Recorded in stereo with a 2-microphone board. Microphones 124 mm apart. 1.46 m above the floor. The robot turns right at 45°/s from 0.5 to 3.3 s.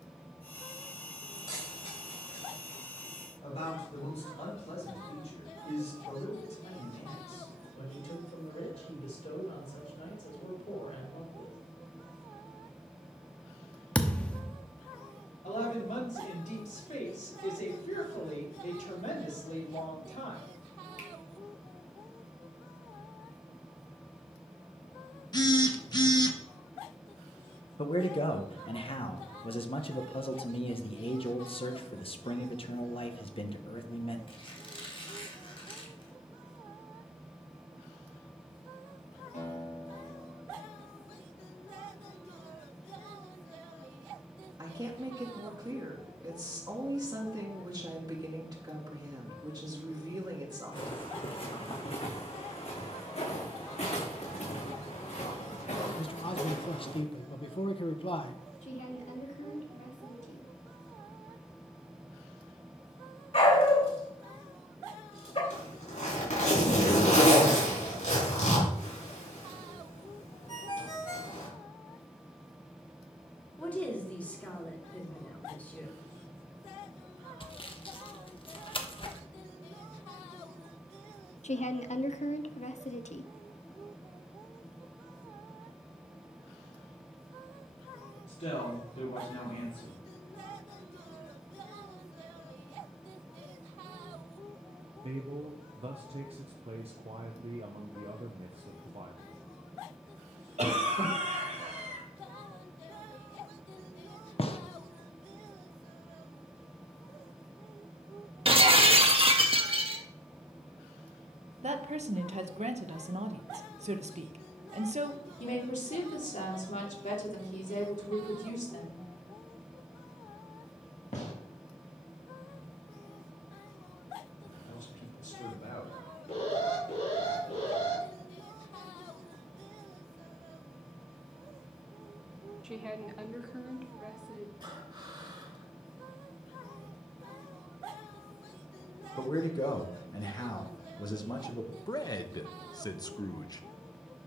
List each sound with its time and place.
1.3 s keys jangling: 20° left (ahead or behind), 5 m; by 2.8 s 85° left, 5 m
3.4 s a man speaking: 70° left (ahead or behind), 4.5 m
7.7 s a man speaking: 70° left (ahead or behind), 4.5 m
13.9 s a thud: 10° left (ahead or behind), 1.0 m
15.4 s a woman speaking: 75° left (ahead or behind), 3.5 m
21.0 s a finger snap: 85° left, 2 m
25.3 s a phone buzzing: 35° left (ahead or behind), 1.1 m
27.8 s a man speaking: 45° left (ahead or behind), 1.2 m
34.3 s a squeak: 45° left (ahead or behind), 3 m
39.3 s a guitar: 80° left, 6 m
44.6 s a woman speaking: 35° right (ahead or behind), 3 m
50.7 s footsteps: 45° left (ahead or behind), 3.5 m; by 57.0 s 75° left (ahead or behind), 5.5 m
56.0 s a man speaking: 45° left (ahead or behind), 0.8 m
58.6 s a woman speaking: 75° left (ahead or behind), 3 m
63.3 s a dog barking: 55° left (ahead or behind), 2.5 m
65.5 s a zipper: 80° left, 5.5 m
70.5 s a ringtone: 40° left (ahead or behind), 2 m
73.6 s a woman speaking: 10° left (ahead or behind), 2.5 m
77.4 s sawing: 45° left (ahead or behind), 1.1 m
81.4 s a woman speaking: 65° left (ahead or behind), 0.8 m
88.3 s a woman speaking: 75° left (ahead or behind), 3.5 m
95.0 s a man speaking: 55° right (ahead or behind), 0.8 m
100.6 s a cough: 70° right (ahead or behind), 3 m
104.4 s a gunshot: 55° left (ahead or behind), 0.7 m
108.5 s breaking glass: 50° right (ahead or behind), 1.0 m
111.6 s a woman speaking: 65° right (ahead or behind), 1.0 m
115.4 s a woman speaking: 80° left, 3 m
121.1 s a gunshot: 70° left (ahead or behind), 2 m
124.4 s a man speaking: 85° left, 2.5 m
126.3 s an alarm: 60° left (ahead or behind), 4.5 m
132.6 s a woman speaking: 5° right (ahead or behind), 1.1 m
134.6 s breathing: 40° right (ahead or behind), 1.9 m
139.2 s a man speaking: 35° left (ahead or behind), 1.4 m
141.9 s a man speaking: 30° left (ahead or behind), 0.8 m